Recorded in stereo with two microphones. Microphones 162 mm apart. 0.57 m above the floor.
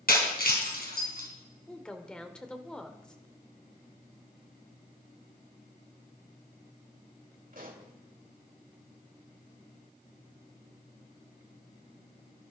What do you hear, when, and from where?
0.1 s breaking glass: 70° left (ahead or behind), 4 m
1.7 s a woman speaking: 5° left (ahead or behind), 1.7 m
7.5 s a pop: 60° right (ahead or behind), 2.5 m